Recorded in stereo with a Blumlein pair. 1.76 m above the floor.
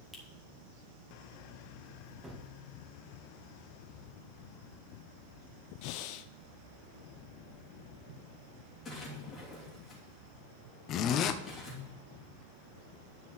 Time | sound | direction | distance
0.1 | a finger snap | 5° left | 2.5 m
2.2 | a gunshot | 15° right | 1.2 m
5.8 | breathing | 45° left | 0.5 m
8.8 | a splash | 20° left | 3 m
10.9 | a zipper | 35° left | 0.7 m